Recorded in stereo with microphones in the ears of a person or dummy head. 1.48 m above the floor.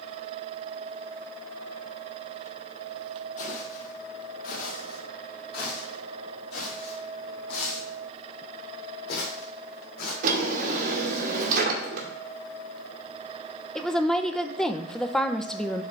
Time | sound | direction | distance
3.4 | footsteps | 50° left (ahead or behind) | 3 m
10.2 | a drawer | 50° right (ahead or behind) | 2 m
13.8 | a woman speaking | 5° left (ahead or behind) | 0.7 m